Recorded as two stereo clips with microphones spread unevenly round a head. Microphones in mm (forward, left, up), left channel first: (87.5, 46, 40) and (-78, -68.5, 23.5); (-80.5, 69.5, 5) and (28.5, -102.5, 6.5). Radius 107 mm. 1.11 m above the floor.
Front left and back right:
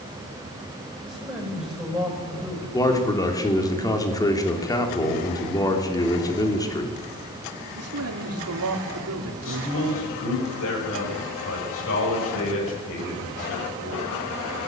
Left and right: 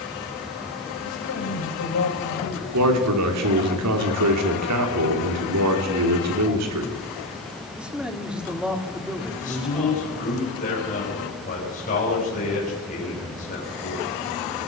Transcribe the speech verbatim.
Large production is the concentration of capital into large units of industry. Schools group their numbers by the scholars they educate and send forth.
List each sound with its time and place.
1.0 s a man speaking: 130° left, 6.5 m
2.7 s a man speaking: 40° right, 3 m
7.8 s a man speaking: 145° right, 3 m
9.4 s a man speaking: 65° left, 5 m